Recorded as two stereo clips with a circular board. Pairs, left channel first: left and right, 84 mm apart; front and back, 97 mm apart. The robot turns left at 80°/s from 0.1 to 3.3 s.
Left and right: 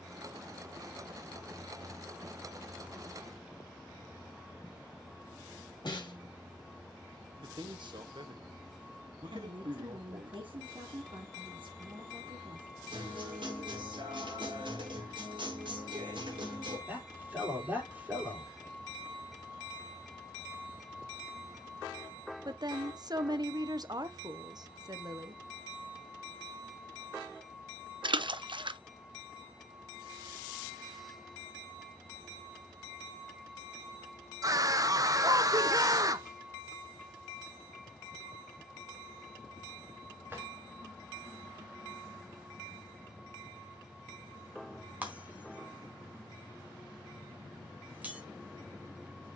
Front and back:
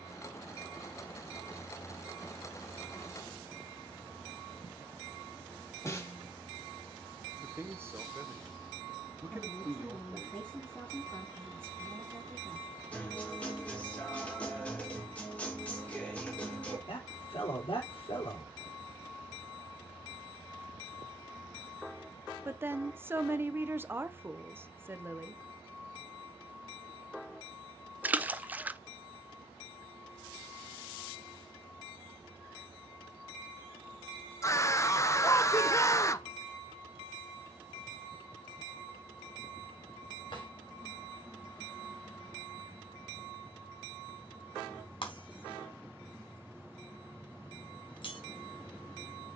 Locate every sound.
5.8 s a snare drum: 60° left, 2.5 m
7.4 s a man speaking: 115° right, 1.4 m
9.3 s a woman speaking: 80° right, 4 m
12.9 s a guitar: 75° right, 3.5 m
16.9 s a man speaking: 20° right, 4 m
22.4 s a woman speaking: 115° right, 0.7 m
28.0 s a splash: 105° right, 0.5 m
34.4 s a scream: 55° right, 0.8 m
40.3 s a drawer: 25° right, 4.5 m
45.0 s breaking glass: 20° right, 3 m